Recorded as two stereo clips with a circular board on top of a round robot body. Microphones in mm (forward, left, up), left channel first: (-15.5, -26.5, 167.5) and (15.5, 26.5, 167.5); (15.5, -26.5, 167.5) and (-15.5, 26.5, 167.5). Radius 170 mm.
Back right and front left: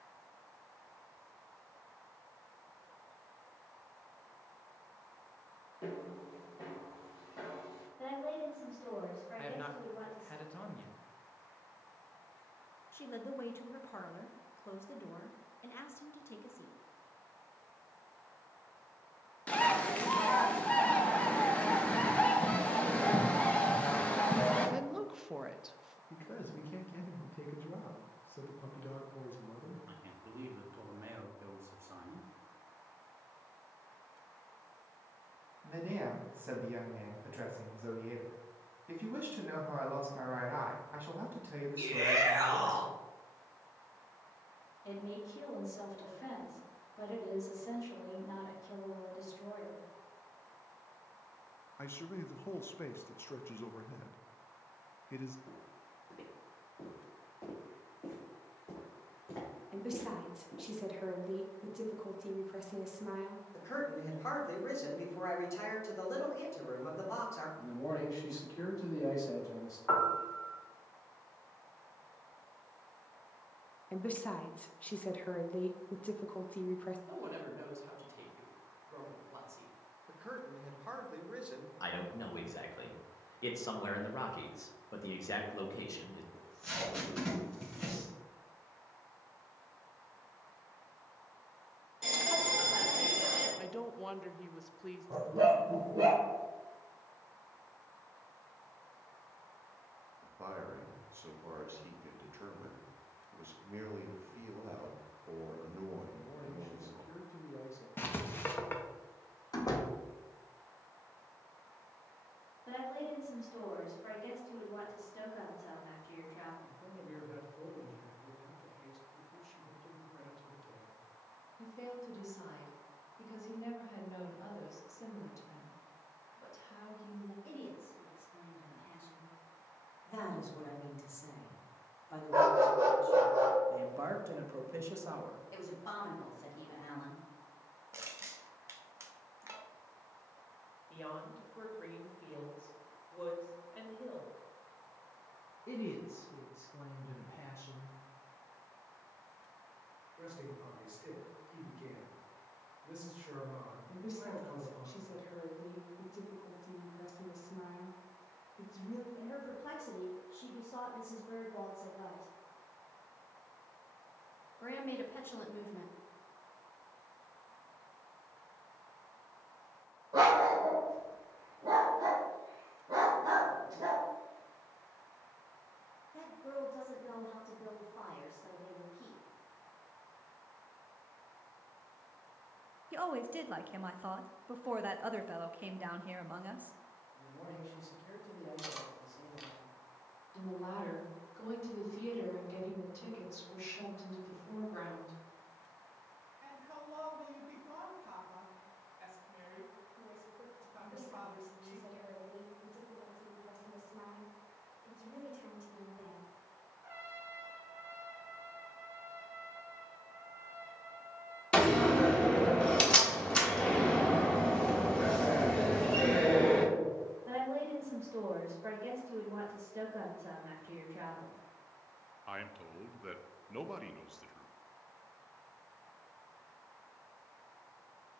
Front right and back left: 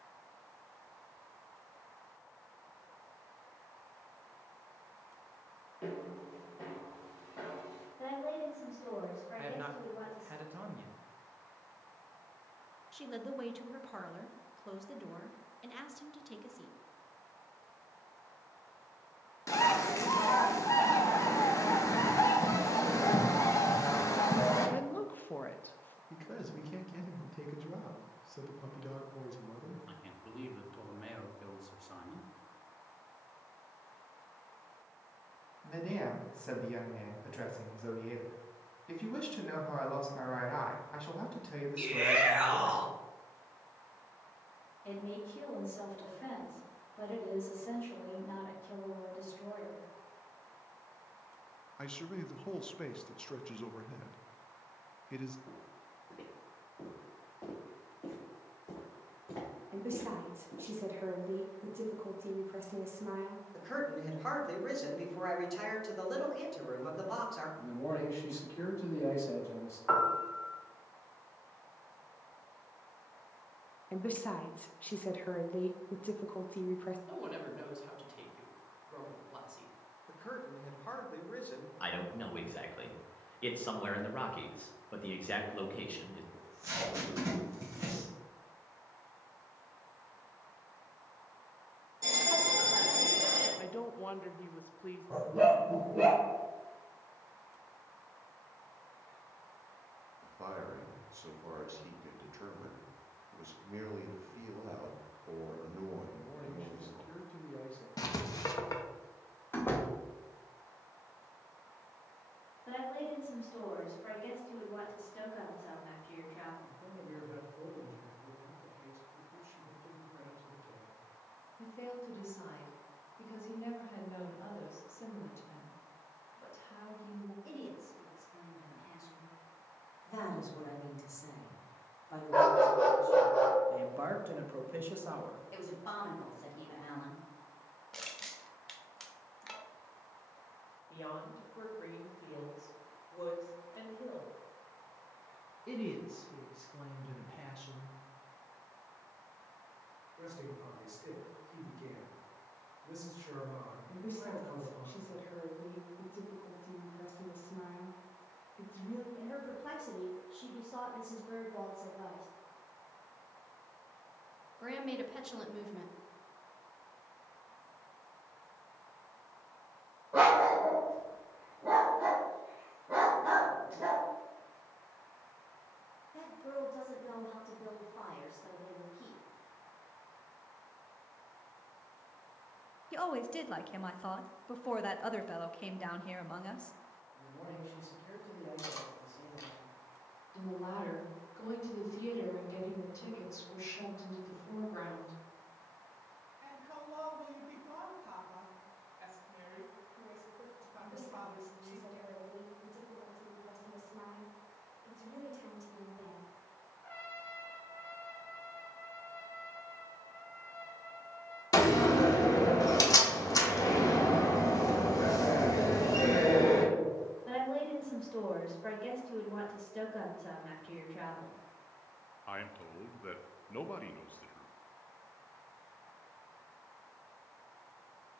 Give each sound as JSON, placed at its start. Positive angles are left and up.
{"t": 5.8, "sound": "footsteps", "azimuth_deg": -130, "distance_m": 1.5}
{"t": 8.0, "sound": "a woman speaking", "azimuth_deg": -60, "distance_m": 1.7}
{"t": 9.4, "sound": "a man speaking", "azimuth_deg": 175, "distance_m": 0.7}
{"t": 12.9, "sound": "a woman speaking", "azimuth_deg": -150, "distance_m": 0.7}
{"t": 19.5, "sound": "a bird", "azimuth_deg": -55, "distance_m": 0.7}
{"t": 24.7, "sound": "a woman speaking", "azimuth_deg": -20, "distance_m": 0.5}
{"t": 26.1, "sound": "a man speaking", "azimuth_deg": -140, "distance_m": 1.0}
{"t": 29.9, "sound": "a man speaking", "azimuth_deg": 30, "distance_m": 0.7}
{"t": 35.6, "sound": "a man speaking", "azimuth_deg": 15, "distance_m": 1.2}
{"t": 41.8, "sound": "a shout", "azimuth_deg": 55, "distance_m": 1.6}
{"t": 44.8, "sound": "a woman speaking", "azimuth_deg": -115, "distance_m": 2.0}
{"t": 51.8, "sound": "a man speaking", "azimuth_deg": -130, "distance_m": 0.5}
{"t": 55.5, "sound": "footsteps", "azimuth_deg": -140, "distance_m": 1.8}
{"t": 59.7, "sound": "a woman speaking", "azimuth_deg": 140, "distance_m": 1.1}
{"t": 63.5, "sound": "a man speaking", "azimuth_deg": -145, "distance_m": 1.7}
{"t": 67.6, "sound": "a man speaking", "azimuth_deg": -105, "distance_m": 2.0}
{"t": 69.9, "sound": "a piano", "azimuth_deg": -130, "distance_m": 1.2}
{"t": 73.9, "sound": "a woman speaking", "azimuth_deg": -85, "distance_m": 0.7}
{"t": 77.1, "sound": "a woman speaking", "azimuth_deg": 50, "distance_m": 1.3}
{"t": 80.1, "sound": "a man speaking", "azimuth_deg": -5, "distance_m": 0.9}
{"t": 81.8, "sound": "a man speaking", "azimuth_deg": -125, "distance_m": 0.8}
{"t": 86.3, "sound": "tape being pulled", "azimuth_deg": 160, "distance_m": 1.5}
{"t": 92.0, "sound": "a bell", "azimuth_deg": 140, "distance_m": 1.0}
{"t": 93.6, "sound": "a woman speaking", "azimuth_deg": -35, "distance_m": 0.5}
{"t": 95.1, "sound": "a dog barking", "azimuth_deg": 45, "distance_m": 0.8}
{"t": 100.2, "sound": "a man speaking", "azimuth_deg": 100, "distance_m": 0.9}
{"t": 106.0, "sound": "a man speaking", "azimuth_deg": -125, "distance_m": 0.7}
{"t": 108.0, "sound": "writing", "azimuth_deg": -65, "distance_m": 0.6}
{"t": 109.5, "sound": "a door slam", "azimuth_deg": -115, "distance_m": 0.8}
{"t": 112.7, "sound": "a woman speaking", "azimuth_deg": -115, "distance_m": 2.0}
{"t": 116.6, "sound": "a man speaking", "azimuth_deg": 150, "distance_m": 1.3}
{"t": 121.6, "sound": "a woman speaking", "azimuth_deg": -100, "distance_m": 1.4}
{"t": 127.4, "sound": "a woman speaking", "azimuth_deg": -70, "distance_m": 2.0}
{"t": 130.1, "sound": "a woman speaking", "azimuth_deg": -80, "distance_m": 1.6}
{"t": 132.3, "sound": "a dog barking", "azimuth_deg": 15, "distance_m": 0.8}
{"t": 133.7, "sound": "a man speaking", "azimuth_deg": 80, "distance_m": 0.8}
{"t": 135.5, "sound": "a woman speaking", "azimuth_deg": -100, "distance_m": 1.7}
{"t": 137.9, "sound": "crushing", "azimuth_deg": 25, "distance_m": 0.9}
{"t": 140.9, "sound": "a woman speaking", "azimuth_deg": -60, "distance_m": 1.4}
{"t": 145.7, "sound": "a woman speaking", "azimuth_deg": -135, "distance_m": 0.8}
{"t": 150.2, "sound": "a man speaking", "azimuth_deg": 125, "distance_m": 2.0}
{"t": 153.9, "sound": "a woman speaking", "azimuth_deg": -115, "distance_m": 1.0}
{"t": 159.2, "sound": "a woman speaking", "azimuth_deg": -140, "distance_m": 1.0}
{"t": 164.6, "sound": "a woman speaking", "azimuth_deg": -160, "distance_m": 0.9}
{"t": 170.1, "sound": "a dog barking", "azimuth_deg": 60, "distance_m": 1.2}
{"t": 176.1, "sound": "a woman speaking", "azimuth_deg": -90, "distance_m": 1.3}
{"t": 182.9, "sound": "a woman speaking", "azimuth_deg": 10, "distance_m": 0.5}
{"t": 187.2, "sound": "a man speaking", "azimuth_deg": -100, "distance_m": 1.8}
{"t": 188.6, "sound": "cutlery clinking", "azimuth_deg": -30, "distance_m": 0.7}
{"t": 190.3, "sound": "a woman speaking", "azimuth_deg": -85, "distance_m": 1.9}
{"t": 196.4, "sound": "a woman speaking", "azimuth_deg": 95, "distance_m": 1.4}
{"t": 200.8, "sound": "a woman speaking", "azimuth_deg": 125, "distance_m": 2.5}
{"t": 206.8, "sound": "a trumpet", "azimuth_deg": 5, "distance_m": 0.6}
{"t": 211.5, "sound": "a door slam", "azimuth_deg": -50, "distance_m": 0.9}
{"t": 217.3, "sound": "a woman speaking", "azimuth_deg": 30, "distance_m": 1.0}
{"t": 222.3, "sound": "a man speaking", "azimuth_deg": -20, "distance_m": 0.5}